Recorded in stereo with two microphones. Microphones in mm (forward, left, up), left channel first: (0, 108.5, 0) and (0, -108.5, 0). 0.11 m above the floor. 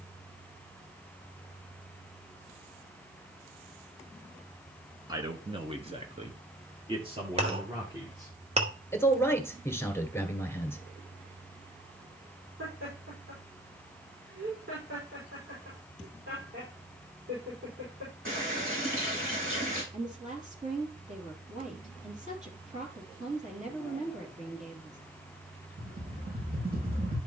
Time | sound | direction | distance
5.1 | a man speaking | 15° right (ahead or behind) | 1.2 m
7.4 | a clink | 30° right (ahead or behind) | 1.0 m
8.9 | a man speaking | 10° left (ahead or behind) | 1.5 m
12.6 | laughter | 75° right (ahead or behind) | 5 m
18.2 | a running tap | 70° right (ahead or behind) | 4 m
19.9 | a woman speaking | 35° right (ahead or behind) | 3 m
25.8 | a rattle | 80° right | 5.5 m